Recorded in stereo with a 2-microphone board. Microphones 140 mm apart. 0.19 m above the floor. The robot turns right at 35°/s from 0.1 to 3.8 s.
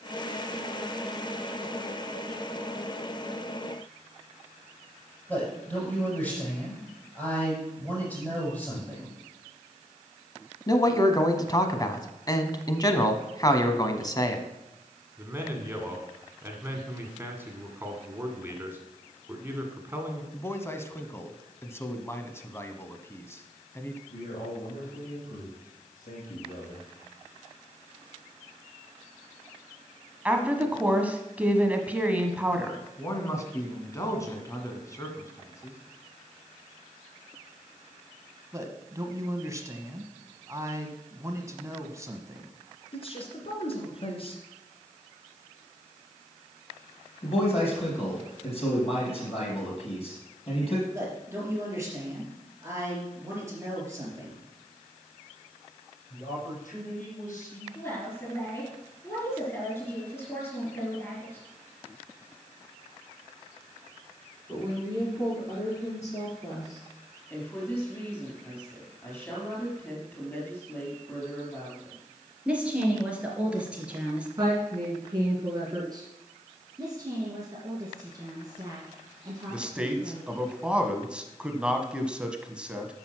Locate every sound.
5.3 s a man speaking: 10° left (ahead or behind), 6 m
10.7 s a man speaking: 30° left (ahead or behind), 1.2 m
15.2 s a man speaking: 15° right (ahead or behind), 1.8 m
20.3 s a man speaking: 20° left (ahead or behind), 1.0 m
24.1 s a man speaking: 75° left (ahead or behind), 5.5 m
30.2 s a woman speaking: 10° right (ahead or behind), 1.2 m
33.0 s a man speaking: 25° left (ahead or behind), 1.9 m
38.5 s a man speaking: 25° right (ahead or behind), 1.1 m
42.9 s a man speaking: 45° left (ahead or behind), 2.5 m
47.2 s a man speaking: 45° left (ahead or behind), 5 m
50.9 s a man speaking: 20° right (ahead or behind), 4.5 m
56.1 s a man speaking: 70° left (ahead or behind), 6 m
57.8 s a woman speaking: 15° left (ahead or behind), 5 m
64.5 s a woman speaking: 15° left (ahead or behind), 5 m
67.3 s a woman speaking: 20° left (ahead or behind), 4.5 m
72.5 s a woman speaking: 10° right (ahead or behind), 3 m
74.4 s a woman speaking: 30° right (ahead or behind), 2 m
76.8 s a woman speaking: 25° right (ahead or behind), 2.5 m
79.5 s a man speaking: 10° right (ahead or behind), 1.1 m